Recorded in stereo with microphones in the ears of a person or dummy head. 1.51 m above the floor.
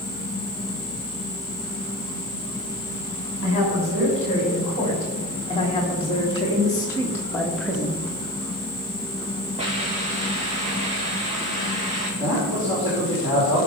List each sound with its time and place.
3.4 s a woman speaking: 35° left (ahead or behind), 5.5 m; by 8.0 s 10° right (ahead or behind), 1.5 m
9.6 s a hiss: 30° right (ahead or behind), 2.5 m
12.2 s a man speaking: 10° left (ahead or behind), 4 m